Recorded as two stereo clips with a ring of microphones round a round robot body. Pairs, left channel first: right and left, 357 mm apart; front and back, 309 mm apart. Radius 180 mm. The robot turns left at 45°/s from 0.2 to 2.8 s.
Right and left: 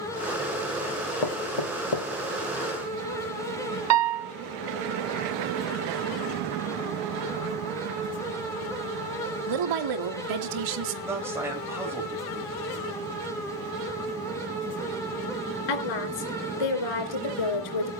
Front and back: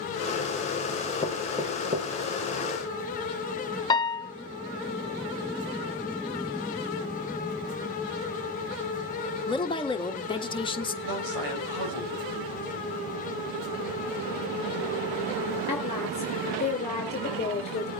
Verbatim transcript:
Little by little, vegetation slowly. I am puzzled. At last, they arrived at the village where the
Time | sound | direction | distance
1.2 | knocking | 75° right | 2.5 m
3.9 | a piano | 70° left | 0.7 m
9.5 | a woman speaking | 75° left | 1.7 m
11.0 | a man speaking | 175° left | 5 m
15.7 | a woman speaking | 75° right | 3.5 m